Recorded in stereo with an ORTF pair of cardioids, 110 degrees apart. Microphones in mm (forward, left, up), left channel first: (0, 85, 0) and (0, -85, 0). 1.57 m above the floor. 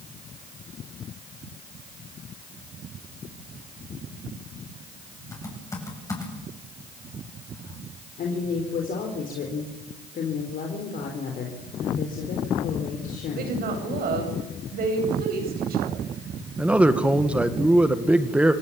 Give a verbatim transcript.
Underneath was always written, from your loving godmother, Elizabeth Horace Sherman. They did not love, they pleased each other. Another cones I threw at a big bear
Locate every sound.
5.3 s typing on a keyboard: 20° left, 8.5 m
8.2 s a woman speaking: 55° left, 4 m
13.4 s a woman speaking: 60° right, 8.5 m
16.6 s a man speaking: 5° right, 1.9 m